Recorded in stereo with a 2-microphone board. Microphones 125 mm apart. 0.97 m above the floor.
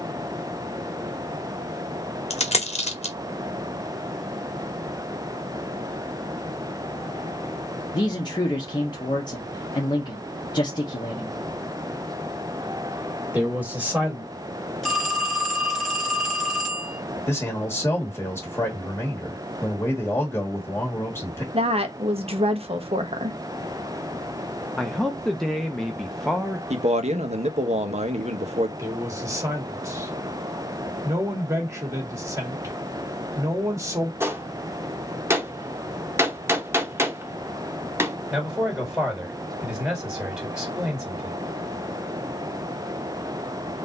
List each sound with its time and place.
2.3 s a dropped coin: 60° left (ahead or behind), 0.9 m
7.9 s a man speaking: 35° left (ahead or behind), 0.9 m
13.3 s a man speaking: 10° right (ahead or behind), 1.9 m
14.8 s a phone ringing: centre (ahead or behind), 1.6 m
17.3 s a man speaking: 20° left (ahead or behind), 1.6 m
21.5 s a woman speaking: 55° right (ahead or behind), 1.0 m
24.8 s a man speaking: centre (ahead or behind), 0.7 m
26.7 s a man speaking: 65° right (ahead or behind), 0.8 m
28.8 s a man speaking: 25° right (ahead or behind), 1.7 m
34.2 s a gunshot: 20° right (ahead or behind), 0.8 m
38.3 s a man speaking: 10° right (ahead or behind), 1.8 m